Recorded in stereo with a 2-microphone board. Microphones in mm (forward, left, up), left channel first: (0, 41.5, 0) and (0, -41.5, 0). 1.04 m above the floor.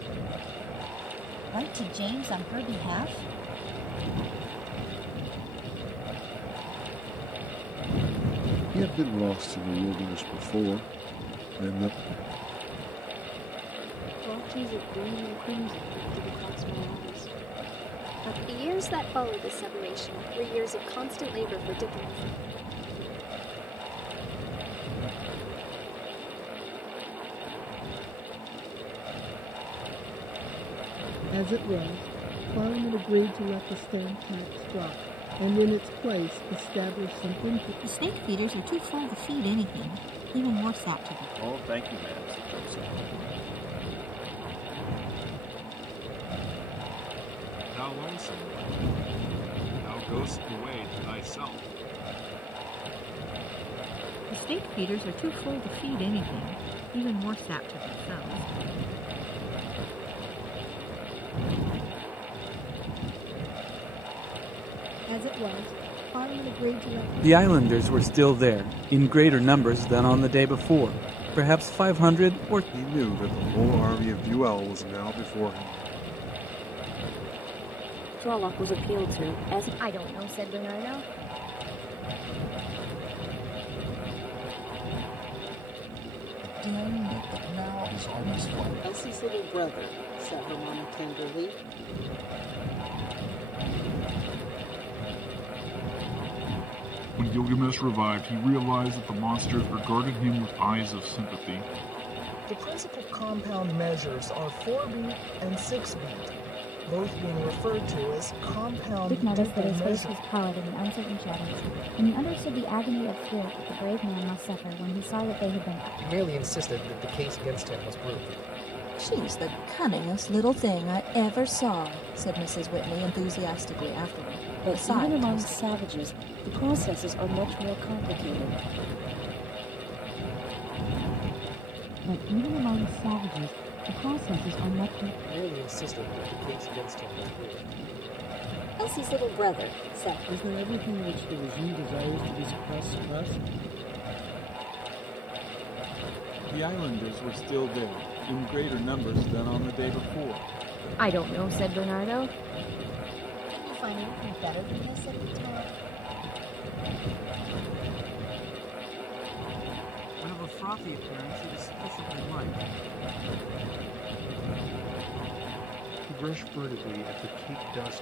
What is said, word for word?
Write to James on her behalf? He had been lost in the wilderness before, and the blotches of green and crimson drifted across my eyes. But the years that followed this separation were years of constant labor for Dickens. As it was, Parliament agreed to let the stamp tax drop, and in its place establish something to... The snake feeders are too full to feed anything, even more sap to them. Oh, thank you, Madam Secretary. Thou lonesome one, thou goest away to thyself. The snake feeders are too full to feed anything, even more sap to themselves. As it was, Parliament agreed to let... The islanders were still there, in greater numbers than on the day before. Perhaps five hundred or... He knew that the whole army of Buell was now before him. Trollope was appealed to, as... I don't know, said Bernardo. Damn, but now is almost one. Elsie's little brother, said her mama tenderly. When Gilgamesh revived, he realized that the monsters regarded him with eyes of sympathy. The principal compound measures are four beat and six beat, both being referred to as compound Dick noticed that his face was pallid in the uncertain shadows, and he understood the agony of spirit that the brave man must suffer when he saw that they had been up. He merely insisted that the case against him was proved. She's the cunningest little thing I ever saw, said Missus Whitney enthusiastically afterward. But even among savages, the processes are much more complicated. But even among savages, the processes are much more... Merely insisted that the case against him was proved. Elsie's little brother, said... Is there everything which the regime desires to be suppressed suppressed? The islanders were still there, in greater numbers than on the day before. I don't know, said Bernardo. Can you find anything better than this at the time? When of a frothy appearance, it is sufficiently light. He brushed furtively at the cake dust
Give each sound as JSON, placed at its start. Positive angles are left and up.
{"t": 1.5, "sound": "a woman speaking", "side_deg": -75}
{"t": 8.7, "sound": "a man speaking", "side_deg": -5}
{"t": 14.2, "sound": "a woman speaking", "side_deg": 65}
{"t": 18.5, "sound": "a woman speaking", "side_deg": 0}
{"t": 31.3, "sound": "a woman speaking", "side_deg": -70}
{"t": 37.8, "sound": "a woman speaking", "side_deg": -85}
{"t": 41.4, "sound": "a man speaking", "side_deg": -15}
{"t": 47.7, "sound": "a man speaking", "side_deg": -5}
{"t": 54.3, "sound": "a woman speaking", "side_deg": 15}
{"t": 65.1, "sound": "a woman speaking", "side_deg": -70}
{"t": 67.2, "sound": "a man speaking", "side_deg": -30}
{"t": 72.7, "sound": "a man speaking", "side_deg": 35}
{"t": 78.2, "sound": "a woman speaking", "side_deg": 20}
{"t": 79.8, "sound": "a woman speaking", "side_deg": -20}
{"t": 86.4, "sound": "a man speaking", "side_deg": -75}
{"t": 88.8, "sound": "a woman speaking", "side_deg": 80}
{"t": 97.2, "sound": "a man speaking", "side_deg": -15}
{"t": 102.5, "sound": "a woman speaking", "side_deg": -45}
{"t": 109.1, "sound": "a woman speaking", "side_deg": 70}
{"t": 116.0, "sound": "a man speaking", "side_deg": -5}
{"t": 119.0, "sound": "a woman speaking", "side_deg": 50}
{"t": 124.6, "sound": "a woman speaking", "side_deg": -80}
{"t": 132.0, "sound": "a woman speaking", "side_deg": -65}
{"t": 135.2, "sound": "a man speaking", "side_deg": 45}
{"t": 138.8, "sound": "a woman speaking", "side_deg": 85}
{"t": 140.3, "sound": "a man speaking", "side_deg": -85}
{"t": 146.5, "sound": "a man speaking", "side_deg": 60}
{"t": 151.0, "sound": "a woman speaking", "side_deg": 15}
{"t": 153.5, "sound": "a woman speaking", "side_deg": -75}
{"t": 160.2, "sound": "a man speaking", "side_deg": 35}
{"t": 166.1, "sound": "a man speaking", "side_deg": -10}